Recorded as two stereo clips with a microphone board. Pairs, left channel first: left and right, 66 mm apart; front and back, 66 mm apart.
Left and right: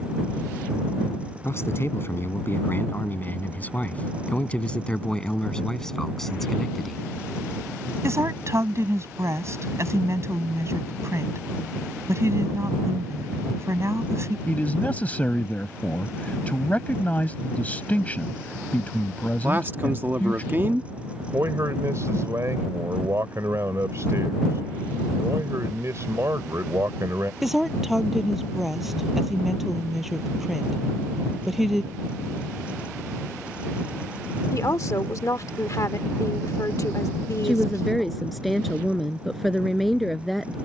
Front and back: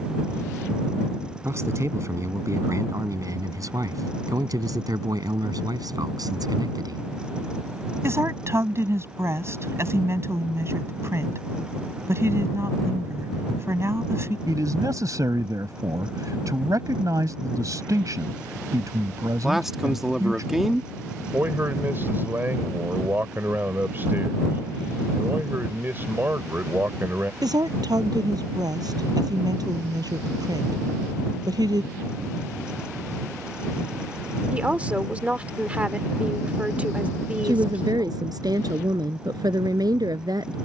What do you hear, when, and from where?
1.4 s a man speaking: 135° left; by 7.0 s straight behind
8.0 s a woman speaking: 135° right
14.5 s a man speaking: 155° left
19.4 s a man speaking: 95° right
21.3 s a man speaking: 125° right
27.4 s a woman speaking: 175° right
34.5 s a woman speaking: 115° left
37.4 s a woman speaking: straight behind